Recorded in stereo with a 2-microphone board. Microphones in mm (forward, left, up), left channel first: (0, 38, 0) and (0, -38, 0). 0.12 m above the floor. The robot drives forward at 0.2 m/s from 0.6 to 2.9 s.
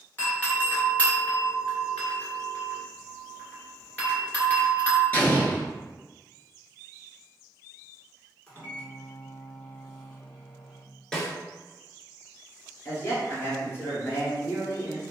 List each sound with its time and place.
0.2 s a doorbell: 25° left (ahead or behind), 1.6 m; by 5.0 s 20° left (ahead or behind), 1.8 m
5.1 s an explosion: 25° left (ahead or behind), 0.8 m
8.5 s a microwave: 20° left (ahead or behind), 0.9 m
11.1 s a snare drum: 10° left (ahead or behind), 1.2 m
12.8 s a man speaking: 35° left (ahead or behind), 1.3 m